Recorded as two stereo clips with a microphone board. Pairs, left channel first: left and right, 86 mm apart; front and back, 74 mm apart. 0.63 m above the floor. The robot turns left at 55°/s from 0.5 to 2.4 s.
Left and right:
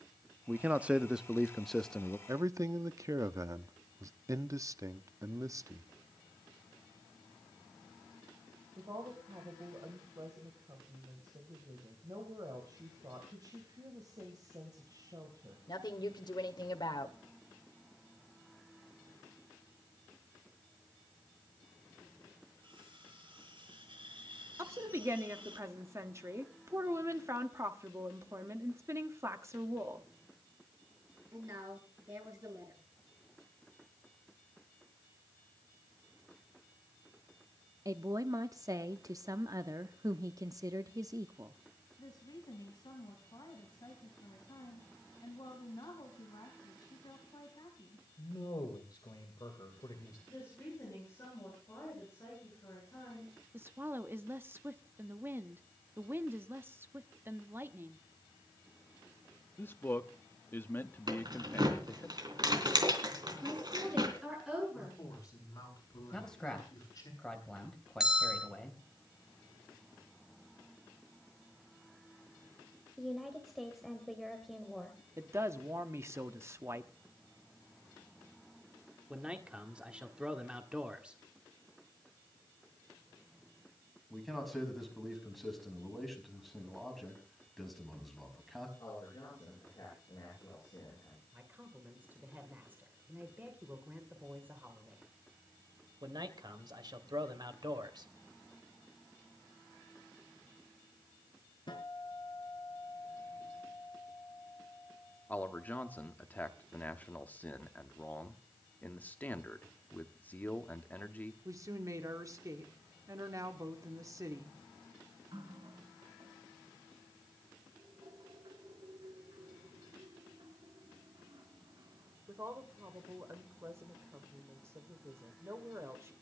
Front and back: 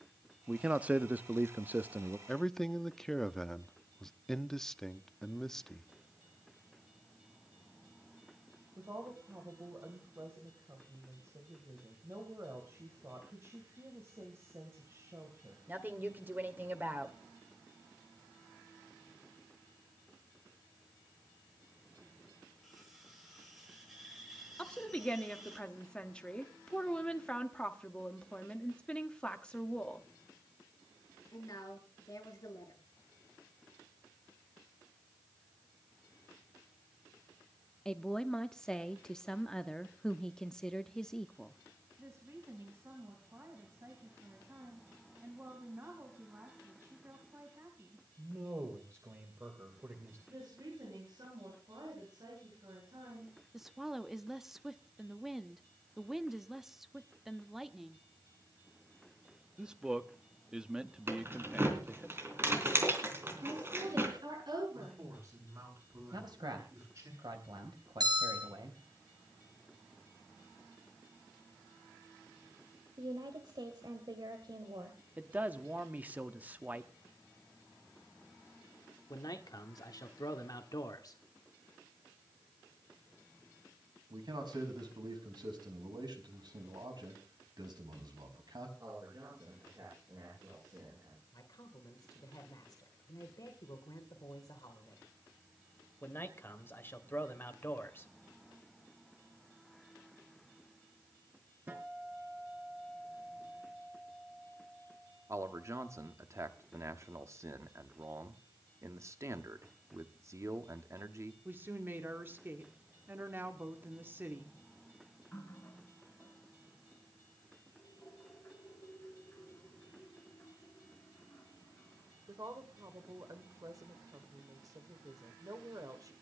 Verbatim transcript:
We cannot say that this belief consisted of everything in the caravan was indistinct and misty. With all the probable unpleasant accompaniments of the vision, nowhere else, she thought, could she feel the same sense of shelter. Nothing you can do anything about. Up to the beginning of the present century, poor women found profitable employment in spinning flax or wool. And now, there was the letter. A boy might say to some other whom he considered his equal, "This reasoning somewhat quiet excited for a time, and while the novelty lasted, she felt quite happy." "No," exclaimed Parker, putting his This reasoning somewhat quiet excited for a time. "The swallow is less swift than the wind. The wind is less swift than the lightning." This book is meant to be a companion to history. My studies are over. "Not a scratch," cried Blount, quite carried away. The United States ends the European War. It does warm me so to swipe. When night comes, I shall throw them outdoors. We cannot say that this belief consists in relation to a single object. Desdemona's love for Catherine. Oliver Johnson attacked the National Cinema. My compliments to the headmaster, and I beg he will grant the boys a holiday. When night comes, I shall throw them outdoors. Oliver Johnson attacked the national sin and wrong in the Standard with zeal and energy. We soon made our escape and are now both in the city. With all the probable unpleasant accompaniments of the visit, nowhere else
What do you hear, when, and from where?
0.5 s a man speaking: 125° right, 0.5 m; by 2.2 s 145° left, 0.5 m
2.3 s a man speaking: 75° right, 0.7 m; by 5.9 s 80° right, 0.7 m
8.8 s a woman speaking: 130° right, 3 m
15.7 s a woman speaking: 120° left, 2 m
22.6 s cutlery clinking: 95° right, 9.5 m
24.6 s a woman speaking: 70° right, 1.3 m
31.3 s a woman speaking: 40° right, 8 m
37.9 s a woman speaking: 80° right, 0.7 m
42.0 s a woman speaking: 125° left, 4 m
48.2 s a man speaking: 130° left, 3 m
50.3 s a woman speaking: 150° left, 10 m
53.5 s a woman speaking: 100° right, 1.0 m
59.6 s a man speaking: 115° left, 0.7 m
61.1 s keys jangling: 125° right, 3.5 m
63.4 s a woman speaking: straight behind, 7.5 m
64.7 s a man speaking: 135° left, 9.5 m
66.1 s a man speaking: 170° left, 3.5 m
68.0 s a bell: 170° right, 2.5 m
73.0 s a woman speaking: straight behind, 2.5 m
75.2 s a man speaking: 125° right, 1.2 m
79.1 s a man speaking: 15° right, 1.4 m
84.1 s a man speaking: straight behind, 4.5 m
88.8 s a man speaking: 145° left, 9 m
91.3 s a woman speaking: 25° right, 3 m
96.0 s a man speaking: 60° right, 2.5 m
101.7 s a guitar: 115° left, 3 m
105.3 s a man speaking: 155° left, 1.2 m
111.5 s a woman speaking: 125° right, 1.8 m
115.3 s a running tap: 65° right, 4.5 m
122.3 s a woman speaking: 145° right, 2.5 m